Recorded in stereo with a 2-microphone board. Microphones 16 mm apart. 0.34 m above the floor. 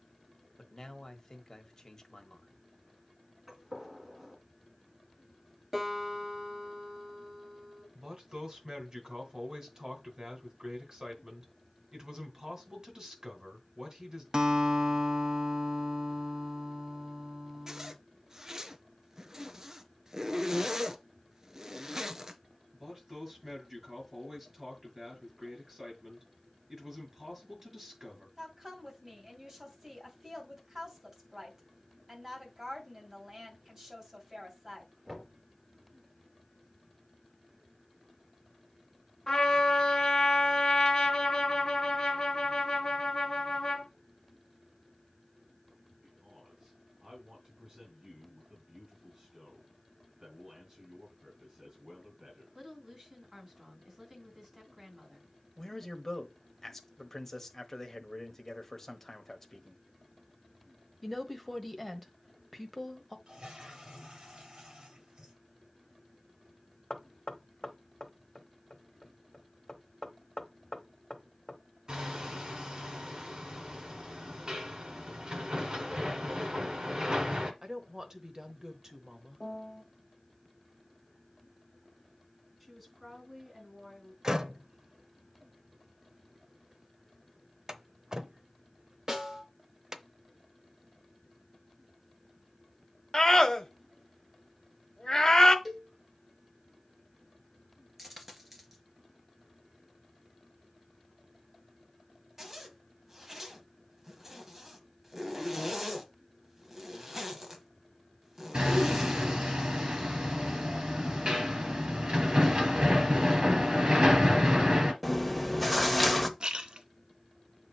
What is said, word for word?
But now I think I've changed my mind. But though Smerdyakov always talked of that with great excitement, it was impossible to discover what he desired. But though Smerdyakov always talked of that with great excitement, it was impossible to discover. Now come with me, and you shall see a field with cowslips bright, and not a garden in the land can show so fair a sight. I want to present you with a beautiful stove that will answer your purpose as well or better. Little Lucian Armstrong is living with his step-grandmother. Where is your boat? Asked the princess after they had ridden together for some time without speaking. You know, before the end, people... I don't want to be done good to, Mama. She was proudly and royally... Ah! Ah!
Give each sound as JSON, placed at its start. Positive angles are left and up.
{"t": 0.6, "sound": "a man speaking", "side_deg": 35, "distance_m": 1.2}
{"t": 3.5, "sound": "a gunshot", "side_deg": -20, "distance_m": 2.5}
{"t": 5.7, "sound": "a guitar", "side_deg": -15, "distance_m": 5.0}
{"t": 8.0, "sound": "a man speaking", "side_deg": -40, "distance_m": 2.5}
{"t": 14.3, "sound": "a guitar", "side_deg": -45, "distance_m": 0.8}
{"t": 17.7, "sound": "a zipper", "side_deg": -30, "distance_m": 0.8}
{"t": 22.7, "sound": "a man speaking", "side_deg": -30, "distance_m": 6.0}
{"t": 28.4, "sound": "a woman speaking", "side_deg": -30, "distance_m": 2.5}
{"t": 35.1, "sound": "knocking", "side_deg": -15, "distance_m": 3.5}
{"t": 39.3, "sound": "a trumpet", "side_deg": 40, "distance_m": 2.0}
{"t": 46.0, "sound": "a man speaking", "side_deg": -35, "distance_m": 3.5}
{"t": 52.5, "sound": "a woman speaking", "side_deg": -25, "distance_m": 3.0}
{"t": 55.6, "sound": "a man speaking", "side_deg": 15, "distance_m": 1.2}
{"t": 61.0, "sound": "a woman speaking", "side_deg": -5, "distance_m": 1.3}
{"t": 63.3, "sound": "a toilet flushing", "side_deg": -55, "distance_m": 2.0}
{"t": 66.9, "sound": "knocking", "side_deg": 35, "distance_m": 1.0}
{"t": 71.9, "sound": "hammering", "side_deg": -55, "distance_m": 1.8}
{"t": 77.6, "sound": "a woman speaking", "side_deg": -35, "distance_m": 1.1}
{"t": 79.4, "sound": "a piano", "side_deg": 10, "distance_m": 0.9}
{"t": 82.6, "sound": "a woman speaking", "side_deg": -10, "distance_m": 4.0}
{"t": 84.2, "sound": "a door slam", "side_deg": -40, "distance_m": 0.6}
{"t": 89.1, "sound": "a snare drum", "side_deg": -35, "distance_m": 1.8}
{"t": 93.1, "sound": "a scream", "side_deg": 30, "distance_m": 1.4}
{"t": 95.7, "sound": "a cowbell", "side_deg": -10, "distance_m": 1.6}
{"t": 98.0, "sound": "a dropped coin", "side_deg": -15, "distance_m": 1.7}
{"t": 102.4, "sound": "a zipper", "side_deg": -25, "distance_m": 1.3}
{"t": 108.5, "sound": "hammering", "side_deg": -55, "distance_m": 2.0}
{"t": 115.0, "sound": "chewing", "side_deg": 0, "distance_m": 0.9}
{"t": 116.4, "sound": "a splash", "side_deg": -55, "distance_m": 0.8}